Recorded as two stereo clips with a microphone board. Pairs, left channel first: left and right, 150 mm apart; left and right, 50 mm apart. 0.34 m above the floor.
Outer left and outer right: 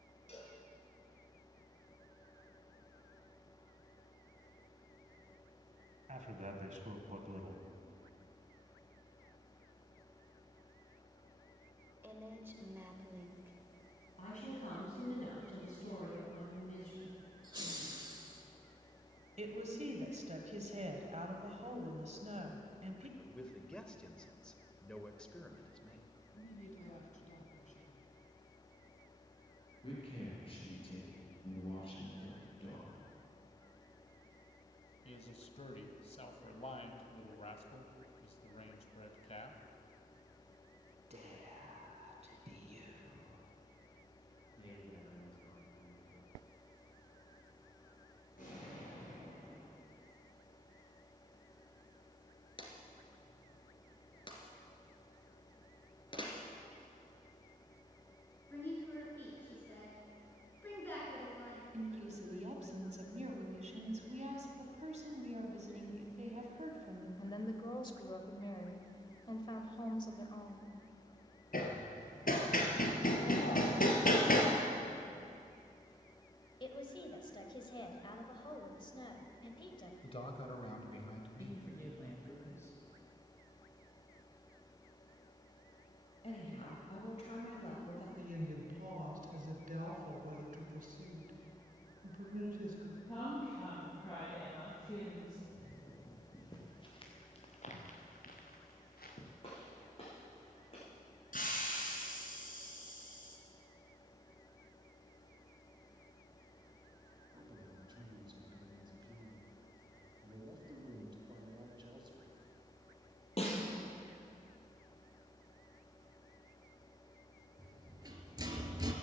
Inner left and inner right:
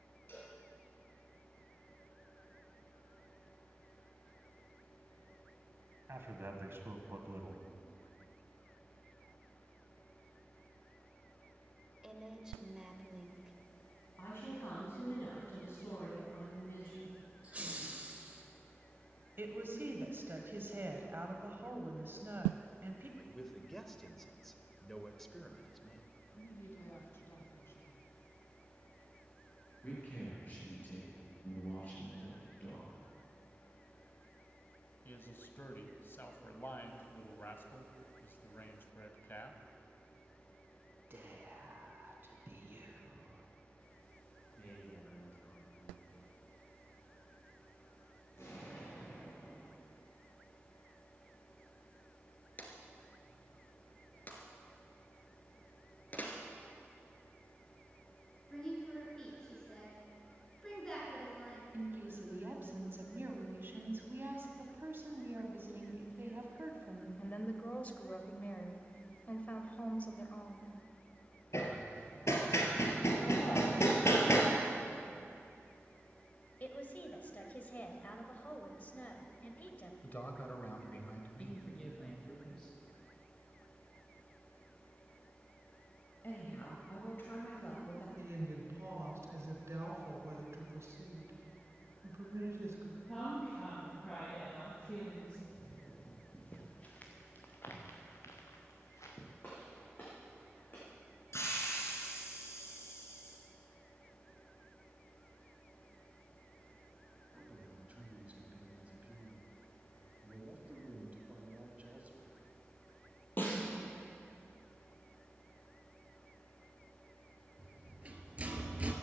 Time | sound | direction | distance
0.3 | a cowbell | 45° left (ahead or behind) | 4 m
6.1 | a man speaking | 55° right (ahead or behind) | 1.9 m
12.0 | a woman speaking | 15° right (ahead or behind) | 1.0 m
14.2 | a woman speaking | 55° left (ahead or behind) | 3 m
17.4 | laughter | 30° right (ahead or behind) | 1.5 m
19.4 | a woman speaking | 50° right (ahead or behind) | 1.9 m
23.2 | a man speaking | 5° left (ahead or behind) | 1.0 m
26.3 | a woman speaking | 55° left (ahead or behind) | 2.5 m
29.8 | a man speaking | 35° left (ahead or behind) | 6 m
35.0 | a man speaking | 45° left (ahead or behind) | 1.5 m
41.1 | whispering | 50° right (ahead or behind) | 3.5 m
44.6 | a man speaking | 35° left (ahead or behind) | 4 m
48.4 | an explosion | 60° left (ahead or behind) | 6.5 m
52.6 | a drawer | 35° left (ahead or behind) | 2.5 m
58.5 | a woman speaking | 10° left (ahead or behind) | 5 m
61.7 | a woman speaking | 50° right (ahead or behind) | 2.5 m
67.2 | a woman speaking | 30° left (ahead or behind) | 1.4 m
71.5 | hammering | 70° left (ahead or behind) | 2 m
76.6 | a woman speaking | 35° left (ahead or behind) | 1.6 m
80.0 | a man speaking | 40° left (ahead or behind) | 1.9 m
81.4 | a man speaking | 20° left (ahead or behind) | 4 m
86.2 | a woman speaking | 45° left (ahead or behind) | 2 m
88.2 | a woman speaking | 70° right (ahead or behind) | 4 m
93.1 | a woman speaking | 25° left (ahead or behind) | 5 m
95.5 | footsteps | 15° left (ahead or behind) | 5 m
99.4 | a gunshot | 40° left (ahead or behind) | 6.5 m
101.3 | a hiss | 70° left (ahead or behind) | 2.5 m
107.3 | a man speaking | 30° right (ahead or behind) | 2.5 m
113.4 | a snare drum | 45° left (ahead or behind) | 3.5 m
117.6 | a rattle | 30° right (ahead or behind) | 1.4 m